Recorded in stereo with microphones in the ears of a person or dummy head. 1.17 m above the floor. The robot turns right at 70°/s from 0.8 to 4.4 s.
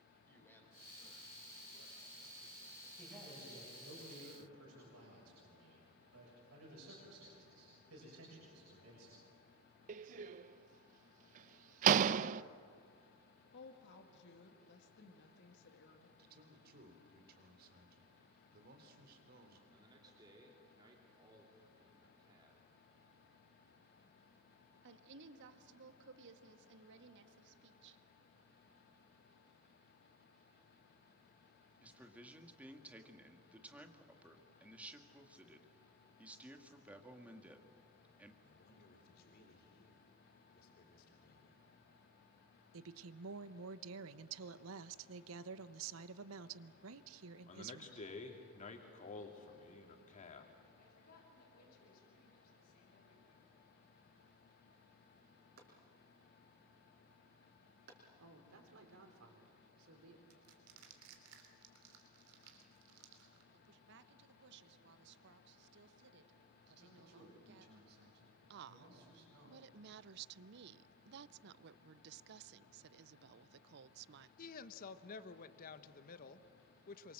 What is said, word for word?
He had, no fear of personal violence, but under the circumstances, his intentions were basic. Take two. Oh, how cute. Less than nothing, said Erica. To tell the truth, returned Santa, the monstrous nose. And the next day, at night, all over the cab. An inexhaustible copiousness and readiness of speech. His provisions being taken in, the time proper, and the ship well fitted, he steered for Babo Mandeb, and I wonder if it's really he, whispered Mister Bailey. They became more and more daring until at last they gathered on the side of a mountain right here in Israel. On the next day, night called for me in a cab. Oh, that's my godfather, Sir Leader. Pushed back into the bushes while the sparks still flitted, but they no longer gathered. Ah, but it matters to me. That's not what we're discussing, said Isabel with a cold smile. He himself never went down to the middle, which was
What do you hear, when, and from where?
0.3 s a man speaking: 10° left, 5.5 m; by 2.9 s 155° left, 5.5 m
3.0 s a man speaking: straight behind, 7 m; by 9.2 s 85° right, 7 m
9.9 s a door slam: 40° right (ahead or behind), 0.6 m
13.5 s a woman speaking: 60° left (ahead or behind), 2.5 m
16.2 s a man speaking: 50° right (ahead or behind), 3.5 m
19.7 s a man speaking: 20° right (ahead or behind), 3 m
24.8 s a woman speaking: 65° right (ahead or behind), 1.9 m
31.8 s a man speaking: 10° right (ahead or behind), 1.9 m
38.4 s a man speaking: 50° left (ahead or behind), 4 m
42.7 s a woman speaking: 75° right (ahead or behind), 1.0 m
47.5 s a man speaking: 35° left (ahead or behind), 2.5 m
50.8 s a woman speaking: 50° left (ahead or behind), 7 m
55.6 s chopping: 55° right (ahead or behind), 4.5 m
58.2 s a man speaking: 70° right (ahead or behind), 4 m
60.3 s crushing: 90° right, 3.5 m
63.5 s a woman speaking: 65° right (ahead or behind), 1.4 m
66.7 s a man speaking: 60° right (ahead or behind), 9.5 m
68.5 s a woman speaking: 60° right (ahead or behind), 0.6 m
74.4 s a woman speaking: 45° left (ahead or behind), 1.3 m